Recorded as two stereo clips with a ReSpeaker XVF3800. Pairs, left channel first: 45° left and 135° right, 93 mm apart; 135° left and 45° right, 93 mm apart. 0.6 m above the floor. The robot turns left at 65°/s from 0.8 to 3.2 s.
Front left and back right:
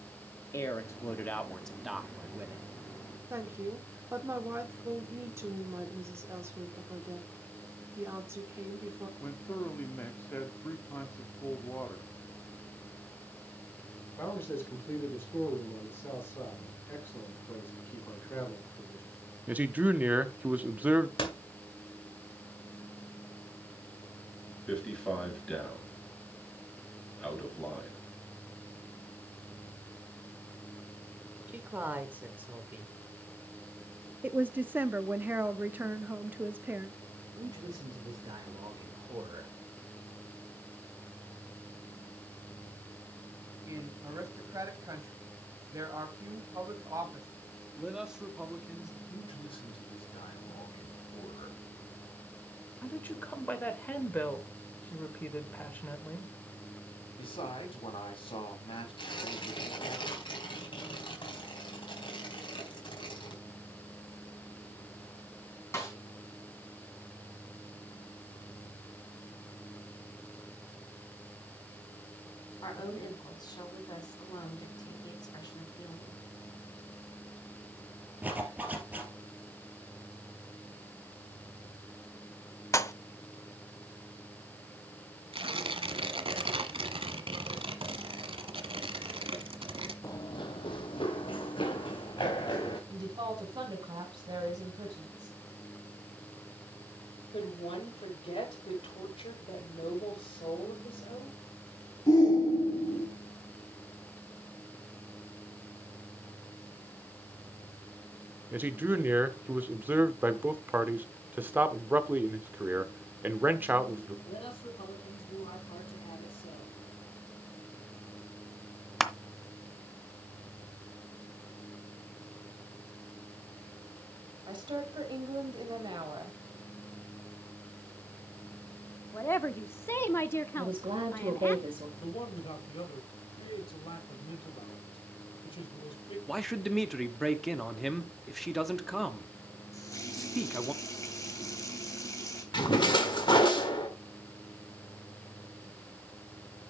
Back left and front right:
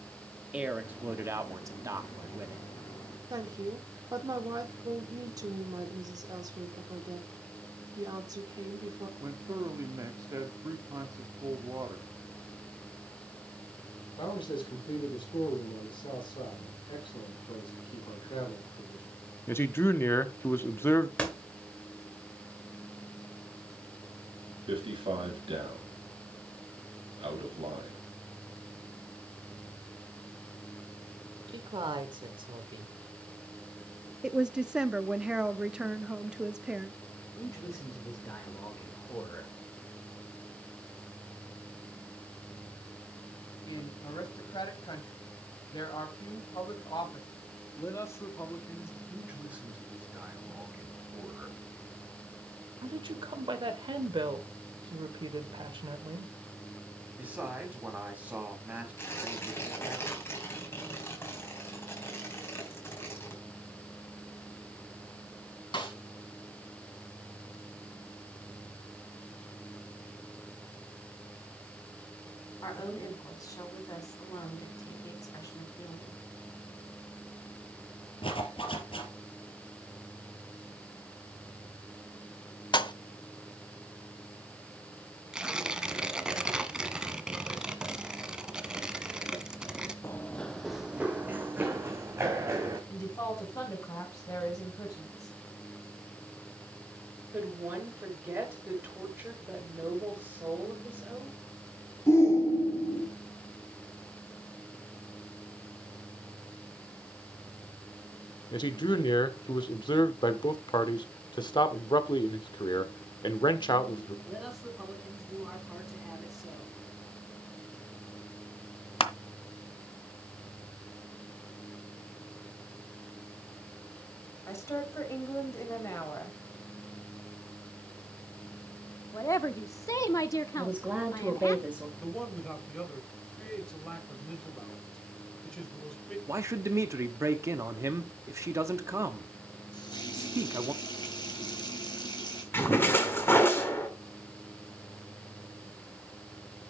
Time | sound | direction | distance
0.5 | a man speaking | 20° left | 1.3 m
3.3 | a woman speaking | 80° right | 1.7 m
9.2 | a man speaking | 15° right | 1.2 m
14.2 | a man speaking | 110° left | 5 m
19.5 | a man speaking | 165° left | 0.9 m
21.2 | a door slam | 60° left | 2 m
24.7 | a man speaking | 35° right | 4.5 m
31.5 | a man speaking | 65° right | 1.7 m
34.2 | a woman speaking | 115° right | 0.6 m
37.4 | a man speaking | 170° right | 2.5 m
43.7 | a man speaking | 170° left | 3 m
47.8 | a man speaking | 150° left | 1.4 m
49.1 | a man speaking | 30° left | 6.5 m
52.8 | a woman speaking | 25° right | 2.0 m
57.2 | a man speaking | 25° left | 4.5 m
59.0 | tearing paper | 70° left | 3.5 m
65.7 | a snare drum | 105° left | 4.5 m
72.6 | a woman speaking | 85° left | 4.5 m
78.2 | a zipper | 150° left | 2.5 m
82.7 | a pop | 100° left | 0.7 m
85.3 | tearing paper | 125° right | 1.1 m
90.0 | running footsteps | 80° left | 0.9 m
92.9 | a woman speaking | 175° right | 3.5 m
97.3 | a woman speaking | 25° left | 7 m
102.1 | a shout | 80° left | 1.7 m
108.5 | a man speaking | 155° left | 1.2 m
114.2 | a man speaking | 40° left | 5 m
119.0 | crushing | 130° left | 0.9 m
124.5 | a woman speaking | 165° right | 2.5 m
129.1 | a woman speaking | 100° left | 0.9 m
130.6 | a woman speaking | 125° right | 2.5 m
132.0 | a man speaking | 55° left | 3 m
136.3 | a man speaking | 45° right | 1.1 m
139.7 | a running tap | 100° left | 2 m
142.5 | a splash | 70° left | 1.6 m